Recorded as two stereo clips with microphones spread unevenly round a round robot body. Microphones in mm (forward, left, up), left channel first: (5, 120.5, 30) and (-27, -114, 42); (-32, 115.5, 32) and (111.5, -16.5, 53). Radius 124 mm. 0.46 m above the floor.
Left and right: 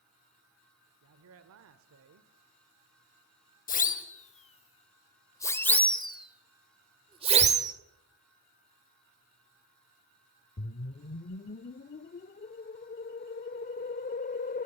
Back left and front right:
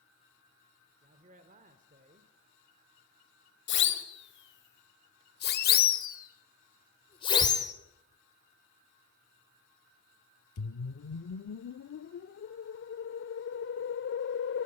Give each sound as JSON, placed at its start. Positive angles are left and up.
{"t": 1.0, "sound": "a man speaking", "azimuth_deg": -95, "distance_m": 1.5}
{"t": 3.7, "sound": "a siren", "azimuth_deg": 135, "distance_m": 2.5}
{"t": 10.6, "sound": "a whoosh", "azimuth_deg": 135, "distance_m": 0.7}